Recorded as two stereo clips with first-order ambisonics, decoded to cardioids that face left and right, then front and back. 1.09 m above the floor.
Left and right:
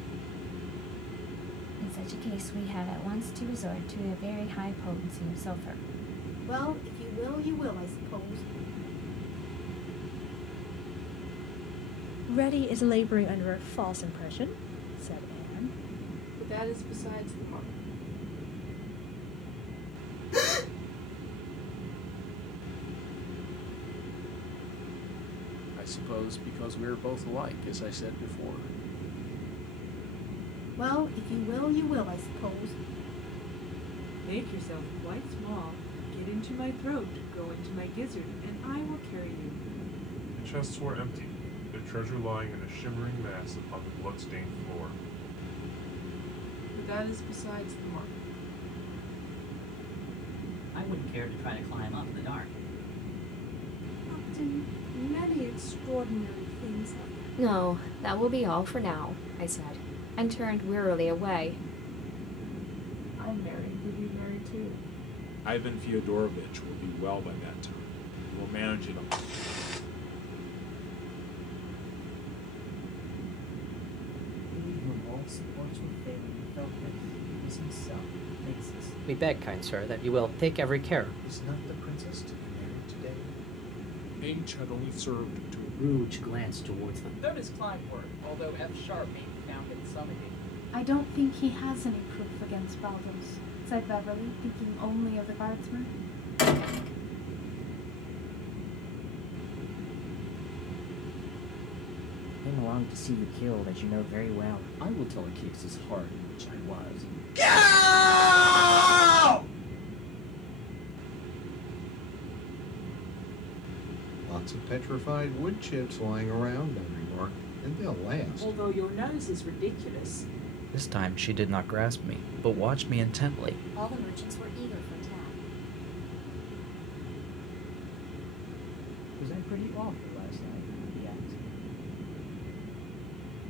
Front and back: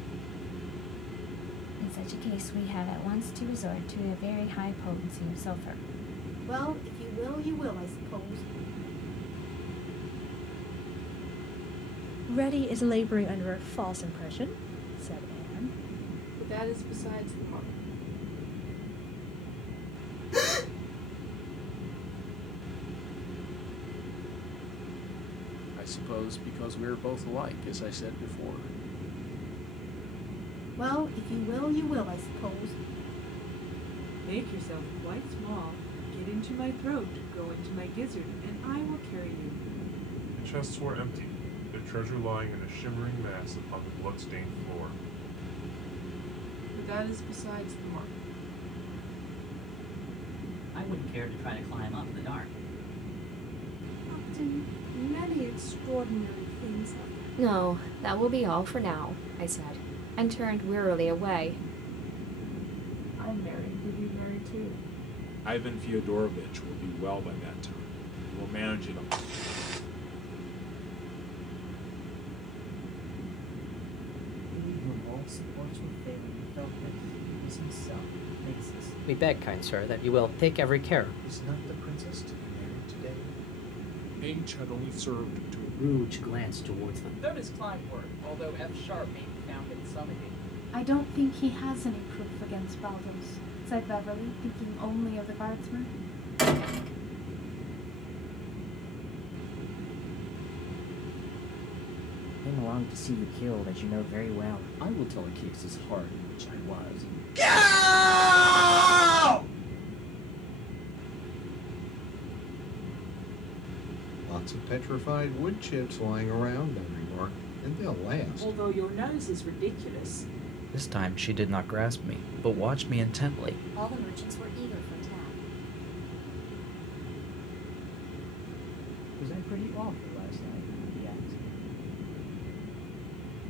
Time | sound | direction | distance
1.8 | a woman speaking | 5° left | 1.1 m
6.5 | a woman speaking | 115° left | 2.5 m
12.3 | a woman speaking | 90° left | 0.6 m
16.4 | a woman speaking | 135° left | 3 m
20.3 | a gasp | 80° left | 1.0 m
25.8 | a man speaking | 45° left | 0.6 m
30.8 | a woman speaking | 90° left | 1.2 m
34.2 | a woman speaking | 150° left | 3 m
40.4 | a man speaking | straight behind | 1.8 m
46.8 | a woman speaking | 150° left | 3 m
50.7 | a man speaking | 95° left | 2.5 m
54.1 | a woman speaking | 145° left | 1.7 m
57.4 | a woman speaking | 150° left | 0.9 m
63.2 | a woman speaking | 125° left | 1.9 m
65.5 | a man speaking | 95° left | 0.9 m
69.1 | a crack | 150° left | 1.1 m
74.5 | a man speaking | 155° left | 1.4 m
79.1 | a man speaking | 15° right | 0.5 m
81.2 | a man speaking | 140° left | 3 m
84.2 | a man speaking | 130° left | 0.7 m
85.8 | a man speaking | 50° left | 1.0 m
87.2 | a woman speaking | 100° left | 2 m
90.7 | a woman speaking | 90° left | 2 m
96.4 | a door slam | 105° left | 2 m
102.4 | a man speaking | 65° left | 0.5 m
104.8 | a man speaking | 35° left | 0.6 m
107.3 | a scream | 90° left | 1.6 m
114.2 | a man speaking | 30° left | 1.0 m
118.4 | a man speaking | 150° left | 2.5 m
120.7 | a man speaking | 115° right | 0.6 m
123.8 | a woman speaking | 135° left | 3 m
129.2 | a man speaking | 55° left | 0.7 m